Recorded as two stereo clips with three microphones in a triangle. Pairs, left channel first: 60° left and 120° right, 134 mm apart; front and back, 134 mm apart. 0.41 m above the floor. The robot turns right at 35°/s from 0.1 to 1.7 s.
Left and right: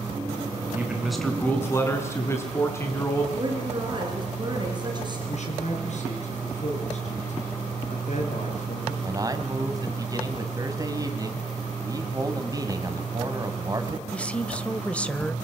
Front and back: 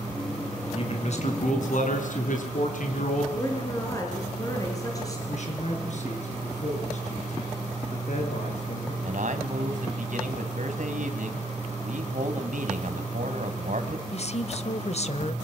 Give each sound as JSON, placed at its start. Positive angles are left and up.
{"t": 0.7, "sound": "a man speaking", "azimuth_deg": -45, "distance_m": 5.0}
{"t": 3.4, "sound": "a woman speaking", "azimuth_deg": -65, "distance_m": 6.0}
{"t": 5.3, "sound": "a man speaking", "azimuth_deg": 30, "distance_m": 7.0}
{"t": 9.0, "sound": "a man speaking", "azimuth_deg": 180, "distance_m": 2.5}
{"t": 14.1, "sound": "a woman speaking", "azimuth_deg": -20, "distance_m": 1.4}